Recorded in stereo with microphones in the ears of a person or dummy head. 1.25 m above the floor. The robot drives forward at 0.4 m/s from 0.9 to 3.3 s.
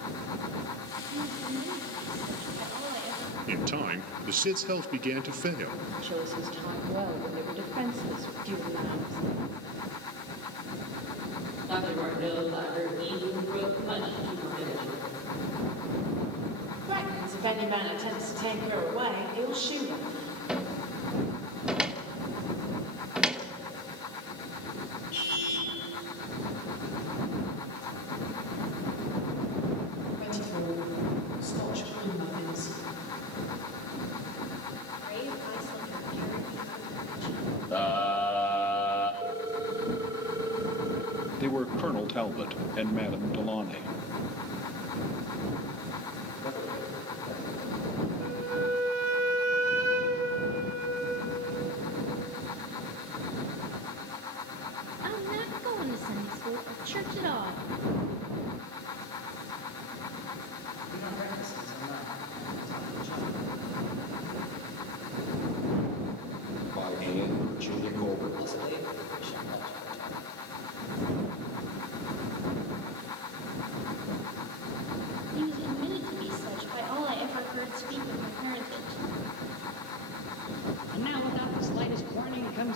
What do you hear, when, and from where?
1.1 s a woman speaking: 60° right (ahead or behind), 2.5 m; by 3.4 s 45° right (ahead or behind), 3 m
3.5 s a man speaking: 40° right (ahead or behind), 0.7 m
5.9 s a woman speaking: 40° right (ahead or behind), 2 m
11.7 s a man speaking: 10° right (ahead or behind), 8.5 m
16.9 s a woman speaking: 35° right (ahead or behind), 4 m
20.5 s a cupboard door: centre (ahead or behind), 1.1 m
25.1 s a car horn: 80° left, 4.5 m
30.2 s a woman speaking: 55° left (ahead or behind), 7 m
34.9 s a woman speaking: 55° left (ahead or behind), 5.5 m
37.7 s a scream: 5° left (ahead or behind), 1.6 m
39.2 s a ringtone: 25° right (ahead or behind), 0.5 m
41.4 s a man speaking: 10° left (ahead or behind), 1.0 m
46.3 s a man speaking: 35° left (ahead or behind), 5 m
48.2 s a flute: 75° right (ahead or behind), 3 m
55.0 s a woman speaking: 50° right (ahead or behind), 0.6 m
60.9 s a man speaking: 60° left (ahead or behind), 3 m
66.8 s a man speaking: 30° left (ahead or behind), 4.5 m
68.4 s a man speaking: 85° left, 5 m
75.3 s a woman speaking: 30° right (ahead or behind), 3 m
80.9 s a man speaking: 75° left (ahead or behind), 1.6 m